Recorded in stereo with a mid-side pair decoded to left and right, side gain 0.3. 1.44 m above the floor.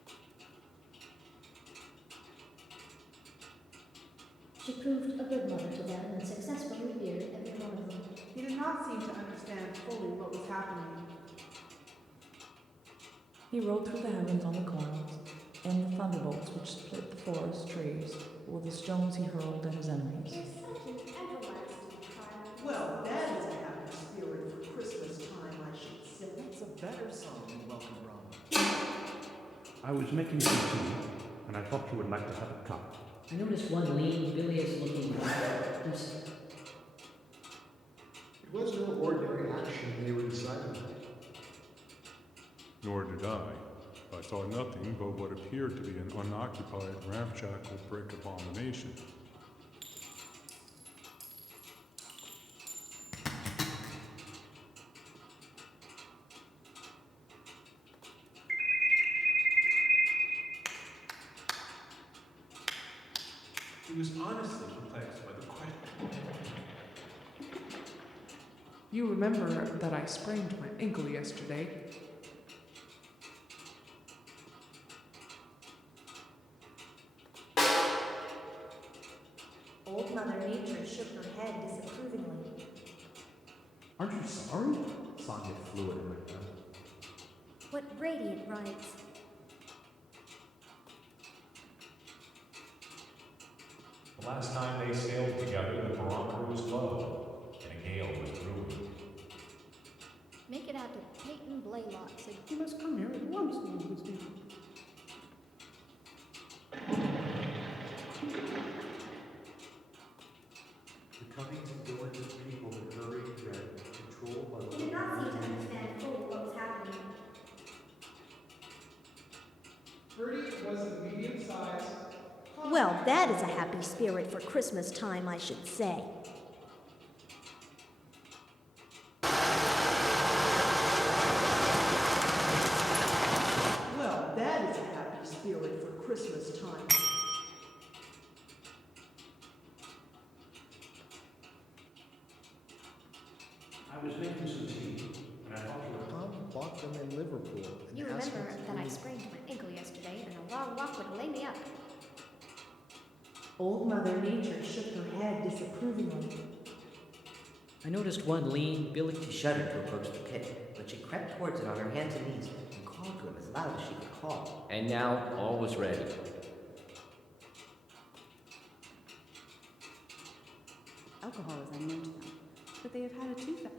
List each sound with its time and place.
4.6 s a woman speaking: 5° left, 1.4 m
8.3 s a woman speaking: 25° right, 1.4 m
13.5 s a woman speaking: 45° right, 0.8 m
20.3 s a woman speaking: 35° left, 3 m
22.6 s a woman speaking: 60° left, 2.5 m
26.4 s a man speaking: 50° right, 1.3 m
28.5 s chopping: 30° left, 2.5 m
29.8 s a man speaking: 50° right, 0.7 m
33.3 s a man speaking: 65° left, 1.0 m
35.0 s a zipper: 60° left, 2 m
38.4 s a man speaking: 60° right, 1.8 m
42.8 s a man speaking: 40° left, 0.7 m
49.8 s a clink: 5° right, 2.5 m
53.1 s a zipper: 55° left, 0.9 m
58.5 s an alarm: 10° right, 2.5 m
60.6 s a clap: 5° right, 1.0 m
63.9 s a man speaking: 20° right, 2.5 m
65.8 s a splash: 25° left, 0.9 m
68.9 s a woman speaking: 45° left, 0.8 m
77.6 s a snare drum: 70° left, 2.5 m
79.9 s a woman speaking: 25° right, 2.5 m
84.0 s a man speaking: 60° left, 0.8 m
87.7 s a woman speaking: 5° right, 1.0 m
94.2 s a man speaking: 40° right, 2.5 m
100.5 s a woman speaking: 50° right, 0.7 m
102.5 s a man speaking: 45° left, 1.2 m
106.7 s a splash: 45° right, 1.7 m
111.2 s a man speaking: 30° left, 2.5 m
114.7 s a woman speaking: 60° left, 2.5 m
120.2 s a woman speaking: 70° left, 3 m
122.6 s a woman speaking: 35° left, 0.5 m
129.2 s crushing: 5° left, 0.8 m
133.9 s a woman speaking: 5° left, 1.3 m
136.9 s a bell: 5° right, 0.6 m
143.9 s a man speaking: 55° left, 3 m
146.1 s a man speaking: 50° left, 0.8 m
147.9 s a woman speaking: 25° left, 1.1 m
153.6 s a woman speaking: straight ahead, 1.3 m
157.8 s a man speaking: 40° left, 0.8 m
159.2 s a man speaking: 10° right, 1.5 m
164.7 s a man speaking: 10° left, 1.1 m
171.2 s a woman speaking: 25° left, 0.6 m